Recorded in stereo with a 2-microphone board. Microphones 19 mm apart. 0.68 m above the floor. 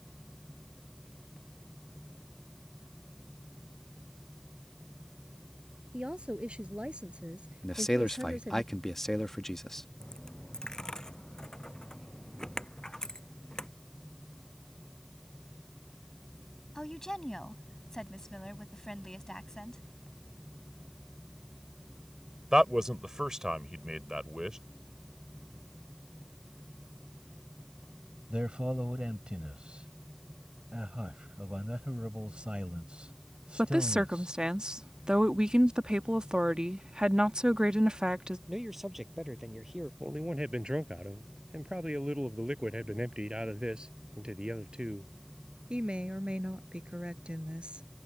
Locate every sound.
5.9 s a woman speaking: 85° right
7.6 s a man speaking: 20° left (ahead or behind)
10.0 s a dropped coin: 35° left (ahead or behind)
16.8 s a woman speaking: 25° left (ahead or behind)
22.5 s a man speaking: 35° right (ahead or behind)
28.3 s a man speaking: 75° right (ahead or behind)
33.6 s a woman speaking: 45° right (ahead or behind)
38.5 s a man speaking: 15° right (ahead or behind)
40.0 s a man speaking: 50° right (ahead or behind)
45.7 s a woman speaking: 65° right (ahead or behind)